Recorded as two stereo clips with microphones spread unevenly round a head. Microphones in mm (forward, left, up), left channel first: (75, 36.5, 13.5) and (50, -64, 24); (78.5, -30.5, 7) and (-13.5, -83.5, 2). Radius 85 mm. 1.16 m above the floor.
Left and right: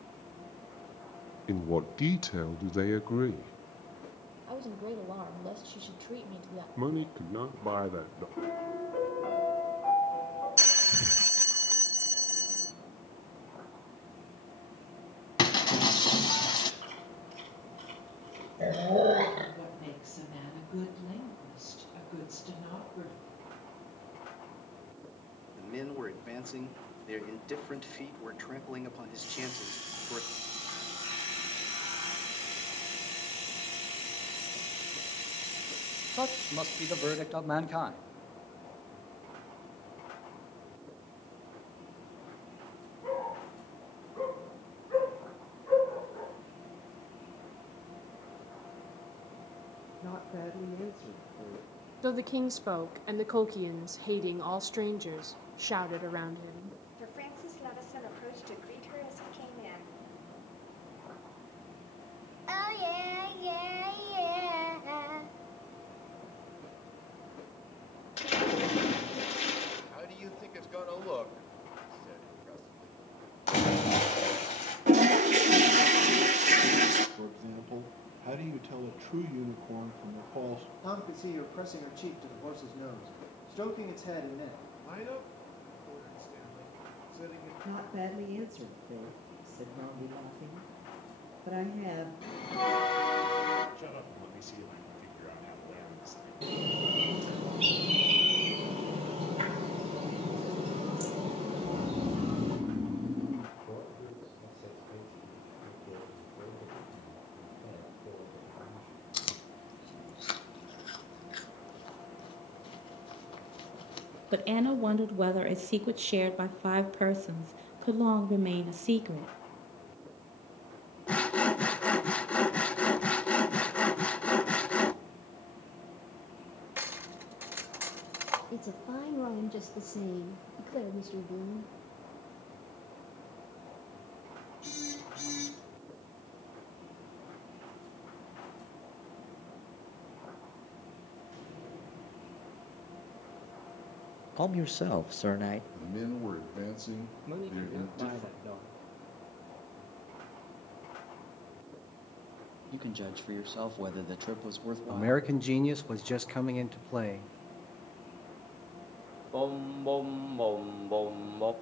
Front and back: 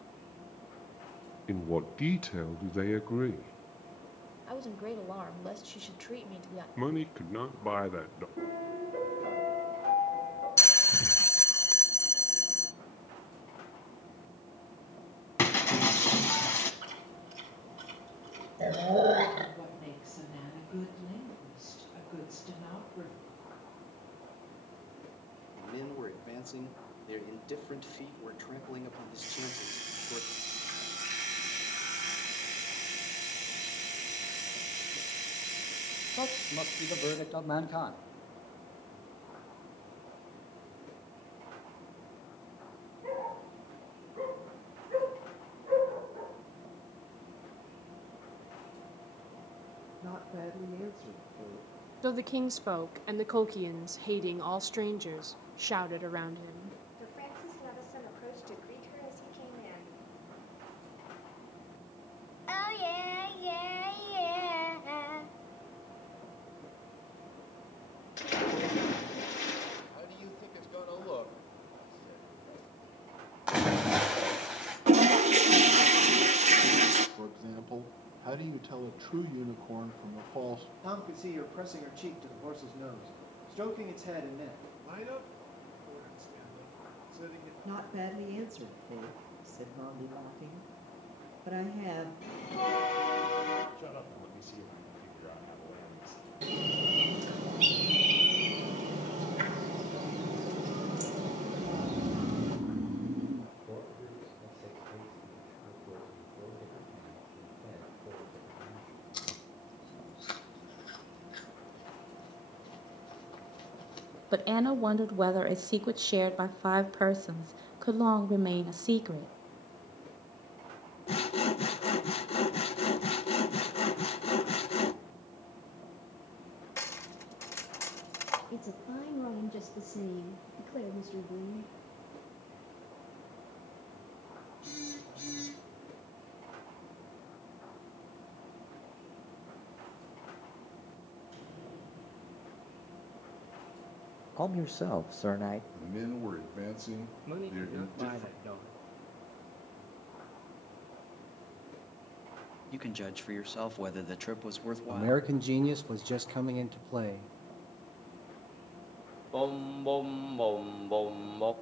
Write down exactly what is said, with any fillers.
In what detail do they agree? I was in great alarm lest she should treat me to the... Money could not buy that dog. What makes a man a good linguist, a good stenographer? Men were advancing, their indifferent feet were trampling upon his chances for... Such must be the verdict of mankind. Not badly answered, Philip. So the king spoke, and the Colchians, hating all strangers, shouted around him. For Francis Levison approached to greet her as he came in. Oh yeah, yeah, yeah. How do you think it's going to look? He said impressively. For example, how do you tell a true unicorn from a false? Tom could see her pressing her cheek to the horse's nose, stroking its head and neck. Line up, ordered Stanley, setting it. Not badly answered, Phil, said Romney, laughing. But I have. Shut up and let me see if I can figure out how to learn this thing. Both groups of six plates each refer to four different men who fed four different masters. But Anna wondered whether a secret shared by five persons could long remain a secret. It's a fine rhyme just the same, declared Mister Bloom. Calm yourself, Sir Knight. The men were advancing. Money could not buy that dog. You can judge for yourself whether the trip was worthwhile. American genius was just coming into play. Boom, boom, boom, boom, boom.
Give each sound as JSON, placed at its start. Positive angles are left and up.
{"t": 1.5, "sound": "a man speaking", "azimuth_deg": 110, "distance_m": 0.5}
{"t": 4.5, "sound": "a woman speaking", "azimuth_deg": -65, "distance_m": 1.5}
{"t": 6.8, "sound": "a man speaking", "azimuth_deg": -60, "distance_m": 0.6}
{"t": 8.4, "sound": "a piano", "azimuth_deg": 160, "distance_m": 7.0}
{"t": 10.6, "sound": "a bell", "azimuth_deg": -35, "distance_m": 0.6}
{"t": 15.4, "sound": "breaking glass", "azimuth_deg": 80, "distance_m": 1.2}
{"t": 16.8, "sound": "chewing", "azimuth_deg": -150, "distance_m": 3.0}
{"t": 19.6, "sound": "a woman speaking", "azimuth_deg": 115, "distance_m": 3.5}
{"t": 25.6, "sound": "a man speaking", "azimuth_deg": -5, "distance_m": 2.0}
{"t": 29.2, "sound": "an alarm clock", "azimuth_deg": -175, "distance_m": 4.5}
{"t": 36.1, "sound": "a man speaking", "azimuth_deg": -15, "distance_m": 1.5}
{"t": 43.0, "sound": "a dog barking", "azimuth_deg": 150, "distance_m": 7.0}
{"t": 50.0, "sound": "a woman speaking", "azimuth_deg": 145, "distance_m": 1.3}
{"t": 52.0, "sound": "a woman speaking", "azimuth_deg": -145, "distance_m": 0.5}
{"t": 57.0, "sound": "a woman speaking", "azimuth_deg": 75, "distance_m": 4.0}
{"t": 62.5, "sound": "singing", "azimuth_deg": -40, "distance_m": 1.7}
{"t": 68.2, "sound": "a splash", "azimuth_deg": 60, "distance_m": 4.0}
{"t": 69.9, "sound": "a man speaking", "azimuth_deg": -5, "distance_m": 2.5}
{"t": 73.5, "sound": "a splash", "azimuth_deg": 125, "distance_m": 1.9}
{"t": 74.9, "sound": "a toilet flushing", "azimuth_deg": -135, "distance_m": 0.6}
{"t": 77.2, "sound": "a man speaking", "azimuth_deg": -110, "distance_m": 1.2}
{"t": 80.8, "sound": "a man speaking", "azimuth_deg": 145, "distance_m": 1.8}
{"t": 84.8, "sound": "a man speaking", "azimuth_deg": 150, "distance_m": 2.0}
{"t": 87.7, "sound": "a woman speaking", "azimuth_deg": -140, "distance_m": 1.7}
{"t": 92.2, "sound": "a bell", "azimuth_deg": 40, "distance_m": 3.5}
{"t": 93.8, "sound": "a man speaking", "azimuth_deg": 90, "distance_m": 4.0}
{"t": 96.4, "sound": "a bird", "azimuth_deg": -165, "distance_m": 4.0}
{"t": 101.6, "sound": "snoring", "azimuth_deg": -170, "distance_m": 1.1}
{"t": 103.7, "sound": "a man speaking", "azimuth_deg": 130, "distance_m": 3.5}
{"t": 109.1, "sound": "chewing", "azimuth_deg": 85, "distance_m": 1.1}
{"t": 114.3, "sound": "a woman speaking", "azimuth_deg": -95, "distance_m": 1.1}
{"t": 121.1, "sound": "sawing", "azimuth_deg": 0, "distance_m": 0.6}
{"t": 126.8, "sound": "cutlery clinking", "azimuth_deg": -35, "distance_m": 1.3}
{"t": 128.5, "sound": "a woman speaking", "azimuth_deg": 50, "distance_m": 1.1}
{"t": 134.6, "sound": "a phone buzzing", "azimuth_deg": 95, "distance_m": 8.0}
{"t": 141.3, "sound": "an explosion", "azimuth_deg": -140, "distance_m": 8.5}
{"t": 144.4, "sound": "a man speaking", "azimuth_deg": 105, "distance_m": 0.6}
{"t": 145.7, "sound": "a man speaking", "azimuth_deg": 135, "distance_m": 2.5}
{"t": 147.3, "sound": "a man speaking", "azimuth_deg": -155, "distance_m": 0.9}
{"t": 152.7, "sound": "a man speaking", "azimuth_deg": -60, "distance_m": 1.2}
{"t": 154.9, "sound": "a man speaking", "azimuth_deg": 155, "distance_m": 0.5}
{"t": 159.3, "sound": "singing", "azimuth_deg": -60, "distance_m": 0.5}